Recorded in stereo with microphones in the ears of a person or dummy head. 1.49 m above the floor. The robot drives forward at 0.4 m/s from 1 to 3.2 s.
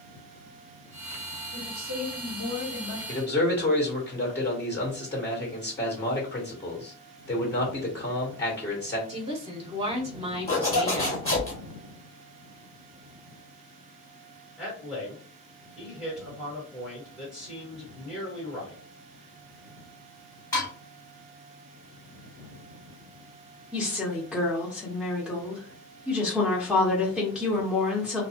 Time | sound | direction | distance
1.5 | a woman speaking | 55° right (ahead or behind) | 1.1 m
3.1 | a man speaking | 15° left (ahead or behind) | 1.2 m
9.1 | a woman speaking | 30° right (ahead or behind) | 0.7 m
10.5 | a zipper | 10° left (ahead or behind) | 0.7 m
14.6 | a man speaking | 5° left (ahead or behind) | 1.7 m
20.5 | dishes clattering | 10° left (ahead or behind) | 1.7 m
23.7 | a woman speaking | 5° right (ahead or behind) | 0.7 m